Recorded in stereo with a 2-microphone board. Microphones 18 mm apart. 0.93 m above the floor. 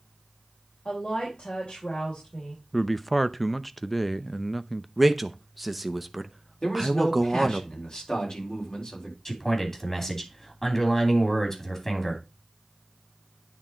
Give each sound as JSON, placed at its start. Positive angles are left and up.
{"t": 0.8, "sound": "a woman speaking", "side_deg": 65, "distance_m": 3.5}
{"t": 2.7, "sound": "a man speaking", "side_deg": 0, "distance_m": 0.6}
{"t": 5.0, "sound": "a man speaking", "side_deg": -10, "distance_m": 0.8}
{"t": 6.6, "sound": "a man speaking", "side_deg": 45, "distance_m": 3.5}
{"t": 9.2, "sound": "a man speaking", "side_deg": 15, "distance_m": 2.5}